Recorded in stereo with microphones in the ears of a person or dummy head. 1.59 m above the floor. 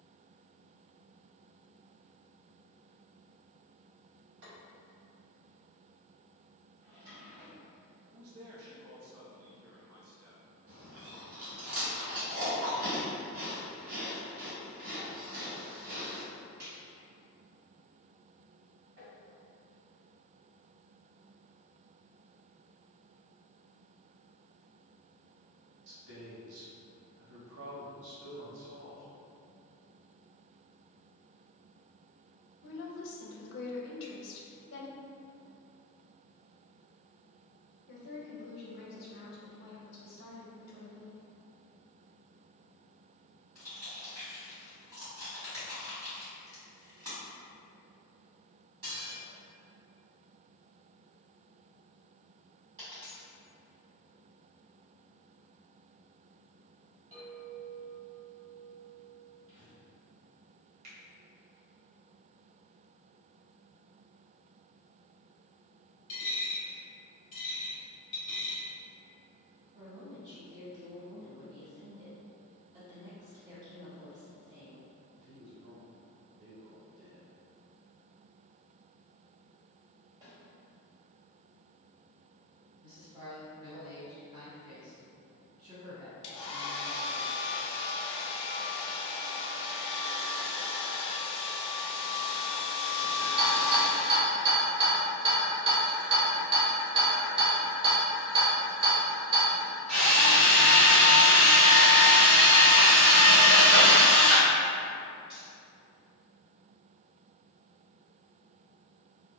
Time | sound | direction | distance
4.4 | tapping | 65° right (ahead or behind) | 0.8 m
6.8 | a drawer | 15° right (ahead or behind) | 1.7 m
8.1 | a man speaking | 70° right (ahead or behind) | 0.6 m
10.7 | chewing | 45° right (ahead or behind) | 1.1 m
16.6 | a snare drum | 40° right (ahead or behind) | 1.3 m
19.0 | tapping | 45° right (ahead or behind) | 1.6 m
25.9 | a man speaking | 80° right | 0.8 m
32.6 | a woman speaking | 70° left (ahead or behind) | 0.6 m
37.9 | a woman speaking | 60° left (ahead or behind) | 0.6 m
43.5 | crushing | 15° right (ahead or behind) | 1.9 m
48.8 | dishes clattering | 45° right (ahead or behind) | 1.3 m
52.8 | a dropped coin | 15° right (ahead or behind) | 1.6 m
57.1 | a clink | 15° right (ahead or behind) | 1.5 m
59.5 | breathing | 25° right (ahead or behind) | 1.5 m
60.8 | a finger snap | 45° right (ahead or behind) | 1.1 m
66.1 | a dropped coin | 35° left (ahead or behind) | 1.5 m
69.7 | a woman speaking | 20° right (ahead or behind) | 1.6 m
75.2 | a man speaking | 80° right | 1.2 m
80.2 | a snare drum | 20° right (ahead or behind) | 1.3 m
82.8 | a man speaking | 20° right (ahead or behind) | 1.5 m
86.2 | a hair dryer | 35° left (ahead or behind) | 0.5 m
93.2 | a rattle | 25° right (ahead or behind) | 0.7 m
99.9 | a drill | 75° right (ahead or behind) | 1.2 m
105.3 | a dropped coin | 15° right (ahead or behind) | 1.8 m